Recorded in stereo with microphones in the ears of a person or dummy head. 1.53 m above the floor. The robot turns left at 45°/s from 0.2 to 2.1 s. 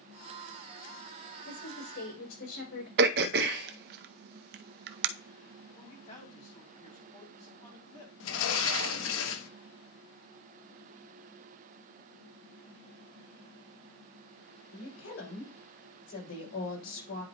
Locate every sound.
1.4 s a woman speaking: 50° left (ahead or behind), 6.5 m; by 2.9 s 80° left, 6.5 m
3.0 s throat clearing: 60° right (ahead or behind), 0.6 m
5.8 s a man speaking: 30° left (ahead or behind), 3 m
8.2 s a sliding door: 80° left, 1.1 m
14.7 s a woman speaking: 70° left (ahead or behind), 5.5 m